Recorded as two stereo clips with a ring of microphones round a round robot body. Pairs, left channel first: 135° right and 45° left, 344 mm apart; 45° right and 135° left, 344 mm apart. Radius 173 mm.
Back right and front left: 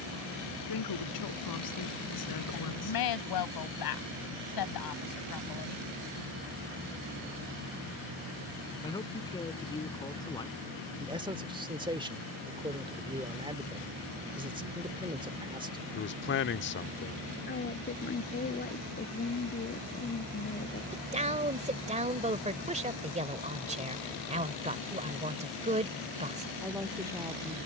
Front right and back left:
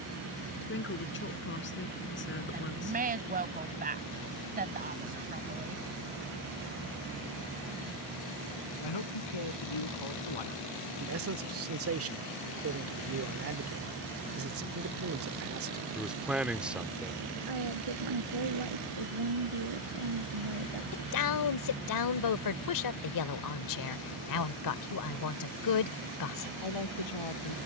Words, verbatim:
I think I would talk past thinking the circle once. May as well go back, said the officer grumpily. I hope you care to use Bob's life. The essence of sensation, according to the Bureau of Land Development, is its independence of velocity. He was planning something. I have become very right. If Randy and murder. Sit down, sit down, Beaufort. Push up the yellow armchair. Now I've got you on want of good gossip. I don't wish I had time.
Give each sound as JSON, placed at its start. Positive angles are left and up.
{"t": 0.6, "sound": "a woman speaking", "azimuth_deg": -105}
{"t": 2.5, "sound": "a woman speaking", "azimuth_deg": -160}
{"t": 8.8, "sound": "a man speaking", "azimuth_deg": -55}
{"t": 11.0, "sound": "a man speaking", "azimuth_deg": 115}
{"t": 15.9, "sound": "a man speaking", "azimuth_deg": -140}
{"t": 17.5, "sound": "a woman speaking", "azimuth_deg": 160}
{"t": 20.9, "sound": "a woman speaking", "azimuth_deg": -25}
{"t": 26.6, "sound": "a woman speaking", "azimuth_deg": -35}